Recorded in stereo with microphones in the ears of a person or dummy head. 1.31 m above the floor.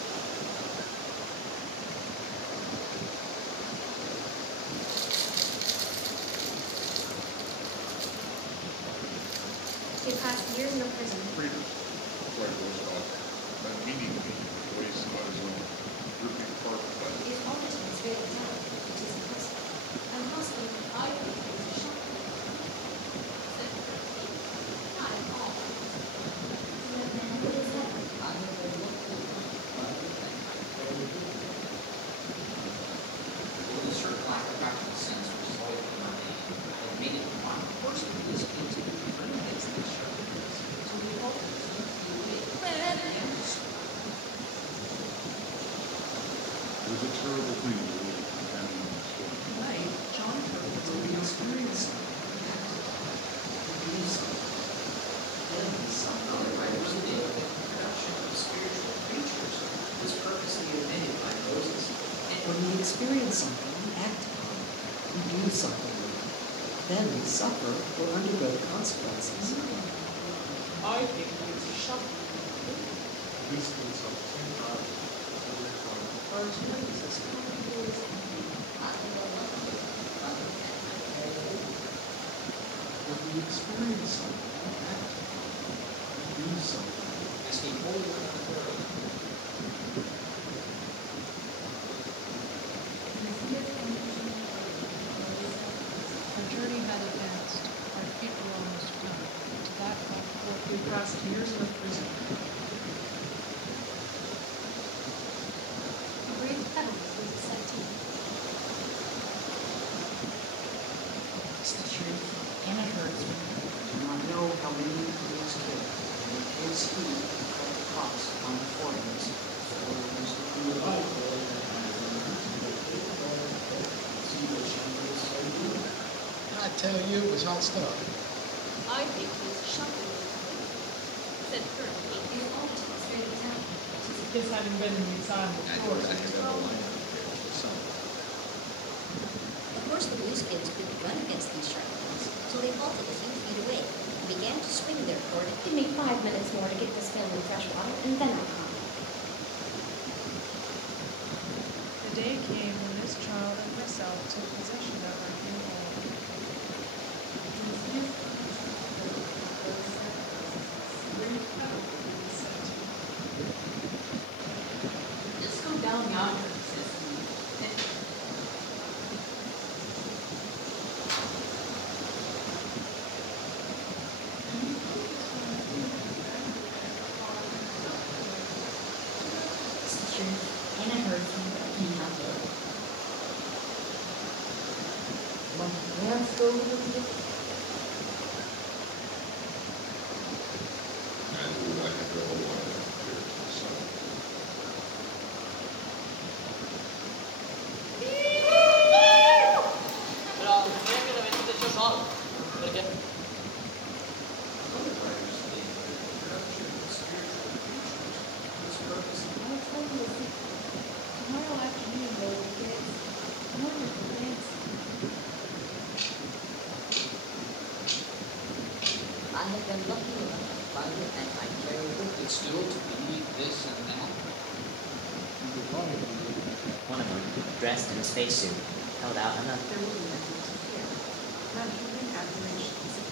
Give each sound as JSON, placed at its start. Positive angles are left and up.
{"t": 4.7, "sound": "crumpling", "side_deg": -15, "distance_m": 0.6}
{"t": 10.1, "sound": "a woman speaking", "side_deg": -5, "distance_m": 1.0}
{"t": 11.4, "sound": "a man speaking", "side_deg": 45, "distance_m": 0.8}
{"t": 17.2, "sound": "a woman speaking", "side_deg": 75, "distance_m": 2.5}
{"t": 20.9, "sound": "a woman speaking", "side_deg": 70, "distance_m": 2.0}
{"t": 26.8, "sound": "a woman speaking", "side_deg": 45, "distance_m": 1.7}
{"t": 28.2, "sound": "a man speaking", "side_deg": 20, "distance_m": 1.0}
{"t": 33.7, "sound": "a man speaking", "side_deg": 50, "distance_m": 3.5}
{"t": 37.7, "sound": "a woman speaking", "side_deg": 75, "distance_m": 1.2}
{"t": 42.6, "sound": "singing", "side_deg": 10, "distance_m": 0.6}
{"t": 46.9, "sound": "a man speaking", "side_deg": 0, "distance_m": 0.5}
{"t": 49.5, "sound": "a woman speaking", "side_deg": 55, "distance_m": 1.3}
{"t": 50.8, "sound": "a man speaking", "side_deg": 45, "distance_m": 3.0}
{"t": 56.3, "sound": "a man speaking", "side_deg": 55, "distance_m": 2.5}
{"t": 62.5, "sound": "a man speaking", "side_deg": 30, "distance_m": 0.7}
{"t": 69.4, "sound": "a woman speaking", "side_deg": 75, "distance_m": 1.0}
{"t": 70.8, "sound": "a woman speaking", "side_deg": 5, "distance_m": 1.4}
{"t": 73.4, "sound": "a man speaking", "side_deg": 50, "distance_m": 2.5}
{"t": 76.3, "sound": "a woman speaking", "side_deg": 30, "distance_m": 2.0}
{"t": 78.8, "sound": "a man speaking", "side_deg": 70, "distance_m": 3.0}
{"t": 83.0, "sound": "a man speaking", "side_deg": -15, "distance_m": 1.9}
{"t": 87.4, "sound": "a man speaking", "side_deg": 30, "distance_m": 2.5}
{"t": 93.1, "sound": "a woman speaking", "side_deg": 45, "distance_m": 2.5}
{"t": 96.3, "sound": "a woman speaking", "side_deg": -50, "distance_m": 0.6}
{"t": 100.7, "sound": "a woman speaking", "side_deg": 20, "distance_m": 0.8}
{"t": 106.3, "sound": "a woman speaking", "side_deg": -85, "distance_m": 0.5}
{"t": 111.6, "sound": "a woman speaking", "side_deg": -35, "distance_m": 0.7}
{"t": 113.7, "sound": "a man speaking", "side_deg": 5, "distance_m": 1.0}
{"t": 120.5, "sound": "a man speaking", "side_deg": 85, "distance_m": 2.0}
{"t": 126.5, "sound": "a man speaking", "side_deg": -25, "distance_m": 0.7}
{"t": 128.9, "sound": "a woman speaking", "side_deg": 0, "distance_m": 1.2}
{"t": 132.3, "sound": "a woman speaking", "side_deg": 60, "distance_m": 3.5}
{"t": 134.3, "sound": "a woman speaking", "side_deg": -40, "distance_m": 0.6}
{"t": 135.6, "sound": "a man speaking", "side_deg": 70, "distance_m": 0.7}
{"t": 139.8, "sound": "a woman speaking", "side_deg": -45, "distance_m": 0.6}
{"t": 145.6, "sound": "a woman speaking", "side_deg": 30, "distance_m": 0.7}
{"t": 152.0, "sound": "a woman speaking", "side_deg": -55, "distance_m": 0.6}
{"t": 157.6, "sound": "a woman speaking", "side_deg": 50, "distance_m": 1.7}
{"t": 161.0, "sound": "a woman speaking", "side_deg": 75, "distance_m": 2.5}
{"t": 165.3, "sound": "a woman speaking", "side_deg": 50, "distance_m": 2.0}
{"t": 167.8, "sound": "a gunshot", "side_deg": 15, "distance_m": 1.5}
{"t": 171.1, "sound": "a clap", "side_deg": 55, "distance_m": 1.5}
{"t": 174.5, "sound": "a woman speaking", "side_deg": 40, "distance_m": 1.3}
{"t": 179.8, "sound": "a woman speaking", "side_deg": -5, "distance_m": 0.9}
{"t": 185.5, "sound": "a woman speaking", "side_deg": -10, "distance_m": 0.8}
{"t": 191.3, "sound": "a man speaking", "side_deg": -5, "distance_m": 2.0}
{"t": 198.0, "sound": "a shout", "side_deg": 5, "distance_m": 0.9}
{"t": 204.7, "sound": "a man speaking", "side_deg": 60, "distance_m": 2.5}
{"t": 209.4, "sound": "a woman speaking", "side_deg": 30, "distance_m": 0.7}
{"t": 216.0, "sound": "ticking", "side_deg": 10, "distance_m": 0.9}
{"t": 219.3, "sound": "a man speaking", "side_deg": 5, "distance_m": 1.0}
{"t": 222.2, "sound": "a man speaking", "side_deg": 30, "distance_m": 1.2}
{"t": 225.4, "sound": "a man speaking", "side_deg": 15, "distance_m": 0.6}
{"t": 226.9, "sound": "a man speaking", "side_deg": -15, "distance_m": 0.5}
{"t": 229.7, "sound": "a woman speaking", "side_deg": 10, "distance_m": 0.8}